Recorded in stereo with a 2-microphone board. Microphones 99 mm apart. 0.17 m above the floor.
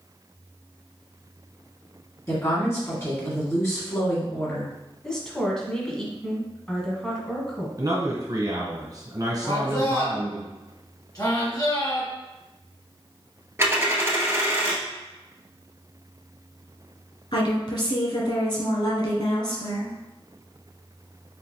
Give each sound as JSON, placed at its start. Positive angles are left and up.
{"t": 2.3, "sound": "a woman speaking", "side_deg": 25, "distance_m": 1.7}
{"t": 5.0, "sound": "a woman speaking", "side_deg": 5, "distance_m": 1.3}
{"t": 7.8, "sound": "a man speaking", "side_deg": -40, "distance_m": 2.0}
{"t": 9.4, "sound": "a man speaking", "side_deg": 40, "distance_m": 1.9}
{"t": 13.6, "sound": "a dropped coin", "side_deg": -25, "distance_m": 1.2}
{"t": 17.3, "sound": "a woman speaking", "side_deg": 55, "distance_m": 2.0}